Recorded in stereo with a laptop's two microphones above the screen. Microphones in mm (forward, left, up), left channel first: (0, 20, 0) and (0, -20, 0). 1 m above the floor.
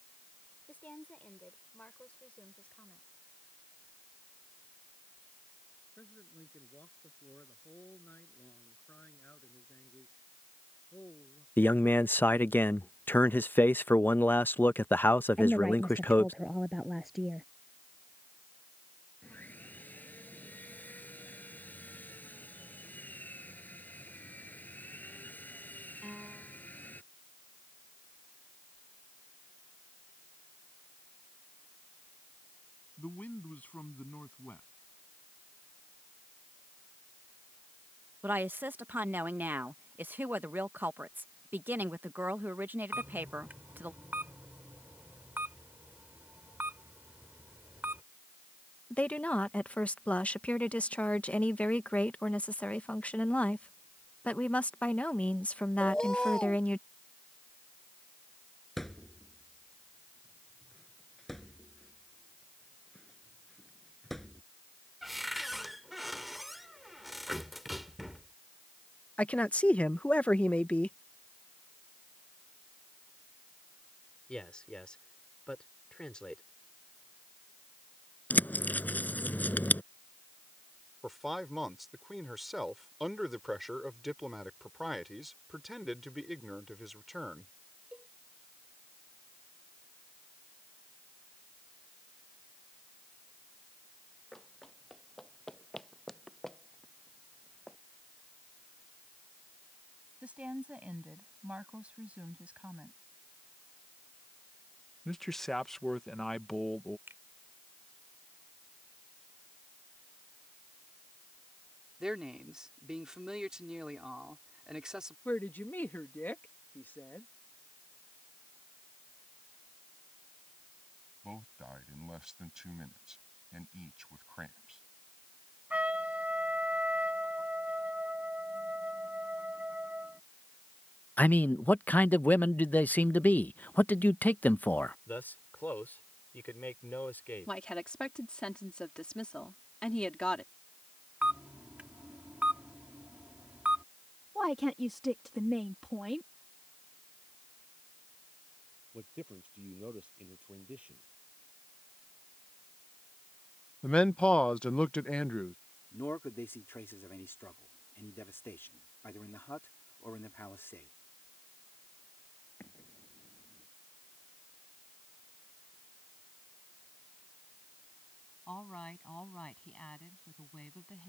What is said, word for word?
The stanza ended, Marcos resumed his comments. President Lincoln walked the floor the whole night long, crying out in his anguish, "Oh." The young man sighed again, turned his face for one last look at the house of his relinquished hopes. Told her all about last year. The wind was from the northwest. What I insist upon knowing now is who are the real culprits, beginning with the girl who originated the paper to the... They do not, at first blush, appear to discharge any very great or necessary function in life, but we must by no means from that infer their inu... I cannot see him, whoever he may be. Yes, yes, but translate. For five months, the Queen herself, under the pressure of diplomatic proprieties, pretended to be ignorant of his return. The stanza ended, Marcos resumed his comments. Mister Sapsworth and I bowled... Their names, being familiar to nearly all, and accessible... Where did you meet her, Dick? He said. Both died in less than two minutes, and each with cramps. I mean, what kind of women did they seem to be? What did you take them for? Thus close, you could make no escape. Mike had expected sentence of dismissal, and he had got it. Why can't you stick to the main point? What difference do you notice in its rendition? The men paused and looked at Andrews. Nor could they see traces of any struggle, any devastation, either in the hut or in the palisade. All right, all right, he added with a wave of the hand.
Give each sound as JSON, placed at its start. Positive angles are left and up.
{"t": 0.7, "sound": "a woman speaking", "side_deg": 45}
{"t": 6.0, "sound": "a man speaking", "side_deg": 55}
{"t": 11.6, "sound": "a man speaking", "side_deg": 60}
{"t": 15.4, "sound": "a woman speaking", "side_deg": -5}
{"t": 19.2, "sound": "sawing", "side_deg": 50}
{"t": 26.0, "sound": "a piano", "side_deg": 5}
{"t": 33.0, "sound": "a man speaking", "side_deg": 40}
{"t": 38.2, "sound": "a woman speaking", "side_deg": -55}
{"t": 42.9, "sound": "a camera shutter", "side_deg": -50}
{"t": 48.9, "sound": "a woman speaking", "side_deg": 35}
{"t": 55.8, "sound": "a bird", "side_deg": 20}
{"t": 58.8, "sound": "a thud", "side_deg": 5}
{"t": 65.0, "sound": "a cupboard door", "side_deg": -5}
{"t": 69.2, "sound": "a man speaking", "side_deg": 35}
{"t": 74.3, "sound": "a man speaking", "side_deg": 25}
{"t": 78.3, "sound": "a bird", "side_deg": 50}
{"t": 81.0, "sound": "a man speaking", "side_deg": 0}
{"t": 87.9, "sound": "a cowbell", "side_deg": -25}
{"t": 94.3, "sound": "running footsteps", "side_deg": 10}
{"t": 100.2, "sound": "a woman speaking", "side_deg": -30}
{"t": 105.0, "sound": "a man speaking", "side_deg": 10}
{"t": 107.1, "sound": "a finger snap", "side_deg": -75}
{"t": 112.0, "sound": "a man speaking", "side_deg": -15}
{"t": 115.2, "sound": "a woman speaking", "side_deg": 50}
{"t": 121.2, "sound": "a man speaking", "side_deg": -15}
{"t": 125.7, "sound": "a trumpet", "side_deg": -35}
{"t": 131.2, "sound": "a man speaking", "side_deg": 45}
{"t": 135.1, "sound": "a man speaking", "side_deg": 55}
{"t": 137.5, "sound": "a woman speaking", "side_deg": 25}
{"t": 141.2, "sound": "a camera shutter", "side_deg": -35}
{"t": 144.3, "sound": "a woman speaking", "side_deg": -5}
{"t": 148.9, "sound": "a man speaking", "side_deg": -35}
{"t": 153.8, "sound": "a man speaking", "side_deg": 30}
{"t": 155.9, "sound": "a man speaking", "side_deg": 80}
{"t": 162.6, "sound": "an explosion", "side_deg": 65}
{"t": 168.5, "sound": "a woman speaking", "side_deg": 30}